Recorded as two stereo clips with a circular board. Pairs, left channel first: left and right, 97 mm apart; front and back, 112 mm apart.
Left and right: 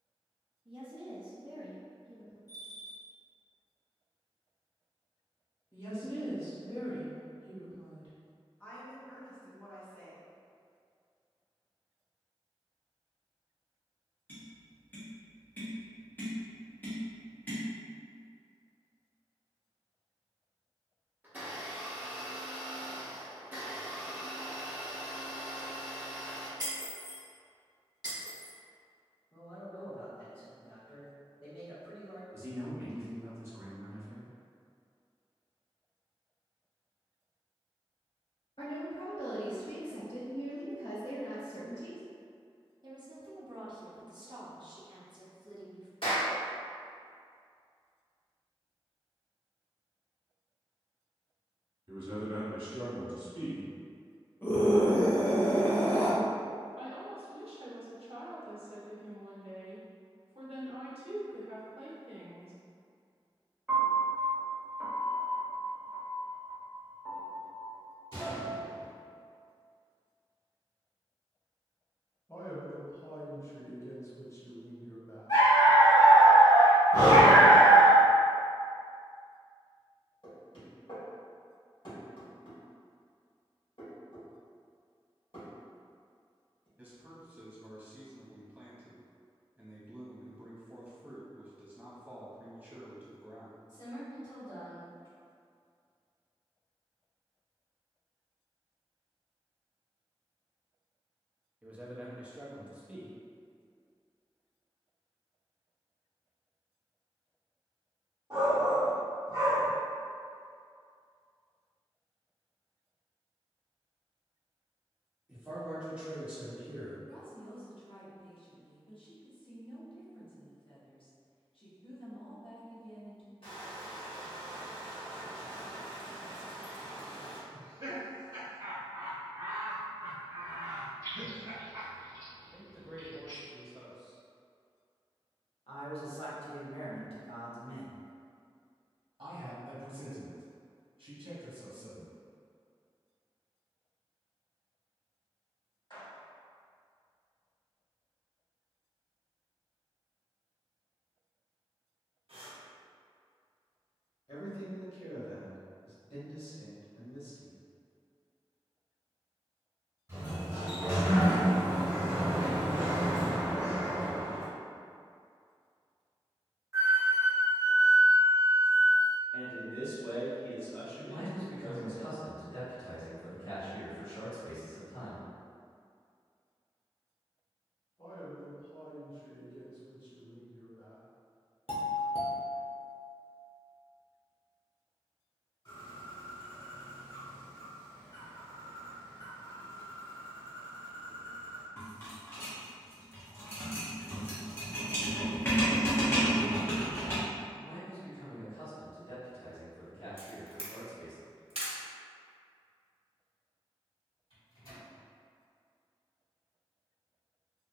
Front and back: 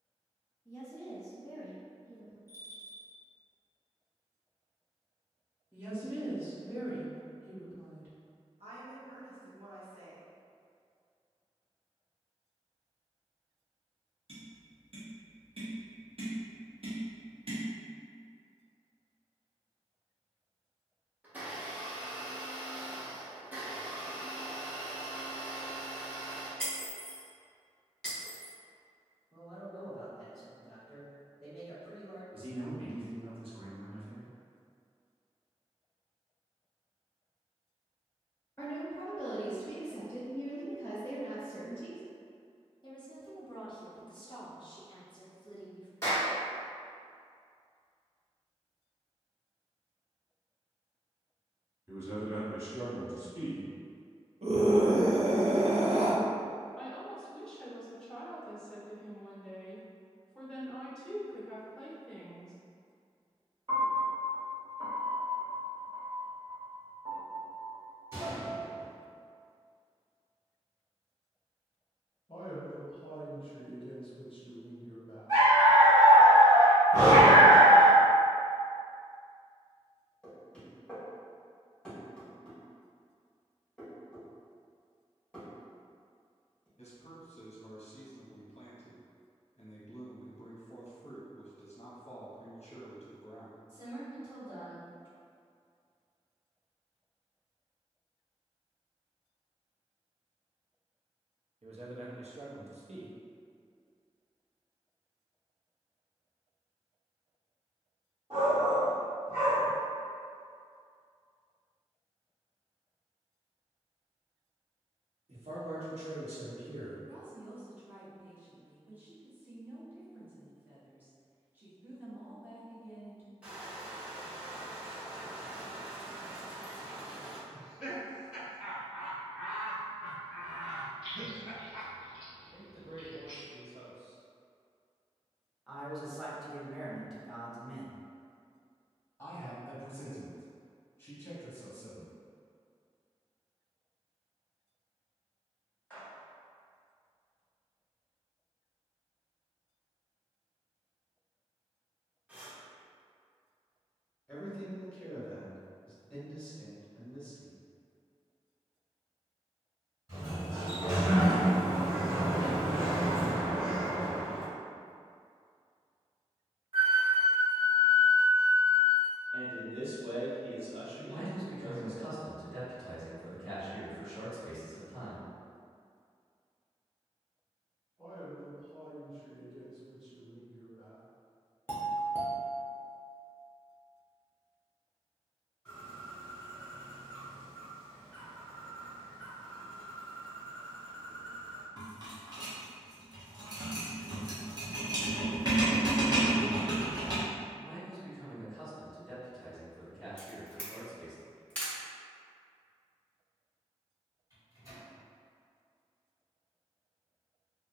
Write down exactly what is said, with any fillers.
Yes, it is. Very. Mm. Yes, it is. Very, he replied. I am in earnest in what I say. Does he know anything about this Granmire affair? Are known probabilities to be accepted merely because they are not certainties? There is nothing abroad here but the stars, she answered, flitting before. He was evidently struggling to speak. I almost wish I was a child, I said to him one day, for then I too could have playthings. I have no pine tree against which to lean your back. His purposes are seasonably planted, and they bloom and bring forth fruit which does not fall prematurely to the ground. Simmer until done. He was evidently struggling to speak. A far larger tray is set up here. Graciosa tried patiently, but she could see no difference in the feathers. She threw them all back again into... Think the gray horse to his host. I was a sight to your merriment to gods and men. I have a presentiment. She checked herself suddenly. Everything in the caravan is indistinct and misty. And in this way, he is ushered Life into was becoming accustomed to deputizing for the cashier for short spaces of time. I have no pine tree against which to lean your back. Accustomed to deputizing for the cashier for short spaces.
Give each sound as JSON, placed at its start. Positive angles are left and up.
{"t": 0.7, "sound": "a woman speaking", "azimuth_deg": -60, "distance_m": 1.0}
{"t": 2.5, "sound": "a bell", "azimuth_deg": 120, "distance_m": 0.5}
{"t": 5.7, "sound": "a woman speaking", "azimuth_deg": 115, "distance_m": 1.5}
{"t": 8.6, "sound": "a woman speaking", "azimuth_deg": 165, "distance_m": 0.8}
{"t": 14.3, "sound": "tapping", "azimuth_deg": 160, "distance_m": 0.8}
{"t": 21.2, "sound": "a blender", "azimuth_deg": -130, "distance_m": 0.7}
{"t": 26.6, "sound": "breaking glass", "azimuth_deg": -80, "distance_m": 0.9}
{"t": 29.3, "sound": "a man speaking", "azimuth_deg": 95, "distance_m": 1.0}
{"t": 32.3, "sound": "a man speaking", "azimuth_deg": -150, "distance_m": 0.8}
{"t": 38.6, "sound": "a woman speaking", "azimuth_deg": 70, "distance_m": 1.4}
{"t": 42.8, "sound": "a woman speaking", "azimuth_deg": -45, "distance_m": 0.7}
{"t": 46.0, "sound": "a clap", "azimuth_deg": 65, "distance_m": 1.3}
{"t": 51.9, "sound": "a man speaking", "azimuth_deg": -115, "distance_m": 1.0}
{"t": 54.4, "sound": "a scream", "azimuth_deg": 160, "distance_m": 0.7}
{"t": 56.8, "sound": "a woman speaking", "azimuth_deg": -85, "distance_m": 0.7}
{"t": 63.7, "sound": "a piano", "azimuth_deg": -170, "distance_m": 0.9}
{"t": 68.1, "sound": "a gunshot", "azimuth_deg": 115, "distance_m": 1.6}
{"t": 72.3, "sound": "a man speaking", "azimuth_deg": 30, "distance_m": 0.6}
{"t": 75.3, "sound": "a dog barking", "azimuth_deg": 120, "distance_m": 2.0}
{"t": 76.9, "sound": "breathing", "azimuth_deg": 60, "distance_m": 1.3}
{"t": 80.2, "sound": "knocking", "azimuth_deg": 80, "distance_m": 1.0}
{"t": 86.8, "sound": "a man speaking", "azimuth_deg": -20, "distance_m": 0.6}
{"t": 93.7, "sound": "a woman speaking", "azimuth_deg": 120, "distance_m": 1.5}
{"t": 101.6, "sound": "a man speaking", "azimuth_deg": -165, "distance_m": 0.5}
{"t": 108.3, "sound": "a shout", "azimuth_deg": -145, "distance_m": 0.9}
{"t": 115.3, "sound": "a man speaking", "azimuth_deg": -165, "distance_m": 0.9}
{"t": 117.1, "sound": "a woman speaking", "azimuth_deg": 105, "distance_m": 0.6}
{"t": 123.4, "sound": "crushing", "azimuth_deg": 105, "distance_m": 1.0}
{"t": 127.5, "sound": "laughter", "azimuth_deg": -105, "distance_m": 0.6}
{"t": 131.0, "sound": "keys jangling", "azimuth_deg": 140, "distance_m": 1.1}
{"t": 132.5, "sound": "a man speaking", "azimuth_deg": -175, "distance_m": 0.9}
{"t": 135.7, "sound": "a man speaking", "azimuth_deg": 90, "distance_m": 0.8}
{"t": 139.2, "sound": "a man speaking", "azimuth_deg": -65, "distance_m": 1.0}
{"t": 145.9, "sound": "a gunshot", "azimuth_deg": 75, "distance_m": 1.3}
{"t": 152.3, "sound": "breathing", "azimuth_deg": -105, "distance_m": 0.7}
{"t": 154.3, "sound": "a man speaking", "azimuth_deg": 80, "distance_m": 1.0}
{"t": 160.1, "sound": "a sliding door", "azimuth_deg": -140, "distance_m": 1.6}
{"t": 166.7, "sound": "a flute", "azimuth_deg": -145, "distance_m": 0.6}
{"t": 169.3, "sound": "a man speaking", "azimuth_deg": 155, "distance_m": 0.8}
{"t": 171.0, "sound": "a man speaking", "azimuth_deg": 80, "distance_m": 1.2}
{"t": 178.0, "sound": "a man speaking", "azimuth_deg": 90, "distance_m": 1.1}
{"t": 181.7, "sound": "a doorbell", "azimuth_deg": 75, "distance_m": 0.6}
{"t": 185.7, "sound": "a bird", "azimuth_deg": 75, "distance_m": 1.7}
{"t": 191.8, "sound": "a rattle", "azimuth_deg": 145, "distance_m": 0.7}
{"t": 197.6, "sound": "a man speaking", "azimuth_deg": 90, "distance_m": 1.3}
{"t": 200.2, "sound": "a camera shutter", "azimuth_deg": -75, "distance_m": 0.6}
{"t": 204.3, "sound": "a microwave", "azimuth_deg": 120, "distance_m": 1.7}